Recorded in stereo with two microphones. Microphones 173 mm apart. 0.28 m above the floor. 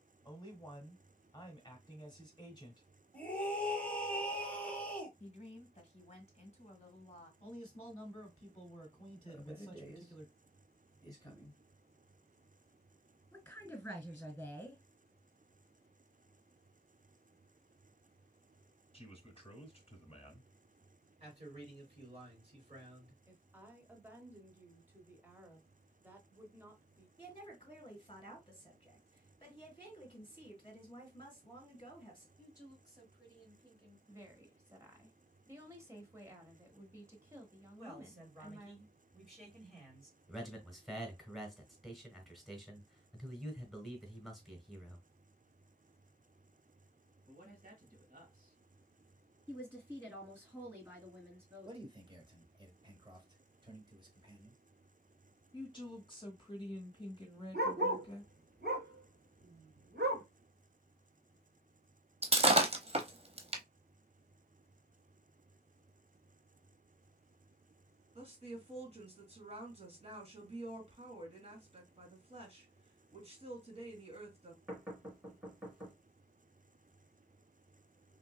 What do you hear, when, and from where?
0.2 s a man speaking: 25° left (ahead or behind), 1.0 m
3.1 s a scream: 10° left (ahead or behind), 1.5 m
5.2 s a woman speaking: 40° left (ahead or behind), 1.3 m
7.4 s a man speaking: 30° left (ahead or behind), 1.0 m
9.3 s a man speaking: 20° left (ahead or behind), 1.4 m
13.3 s a woman speaking: 10° left (ahead or behind), 1.4 m
18.9 s a man speaking: 35° left (ahead or behind), 1.0 m
21.2 s a man speaking: 35° right (ahead or behind), 2.5 m
23.3 s a woman speaking: 10° right (ahead or behind), 0.9 m
27.2 s a woman speaking: 30° left (ahead or behind), 1.7 m
32.4 s a woman speaking: 20° left (ahead or behind), 1.7 m
34.1 s a woman speaking: 15° right (ahead or behind), 0.9 m
37.8 s a man speaking: 5° right (ahead or behind), 2.5 m
40.3 s a man speaking: centre (ahead or behind), 1.2 m
47.3 s a man speaking: 50° right (ahead or behind), 1.9 m
49.5 s a woman speaking: 15° right (ahead or behind), 2.5 m
51.6 s a man speaking: 25° right (ahead or behind), 1.0 m
55.5 s a woman speaking: 25° left (ahead or behind), 1.6 m
57.5 s a dog barking: 75° right (ahead or behind), 1.1 m
62.2 s breaking glass: 35° right (ahead or behind), 0.6 m
68.2 s a woman speaking: 35° right (ahead or behind), 1.7 m
74.7 s knocking: 10° right (ahead or behind), 2 m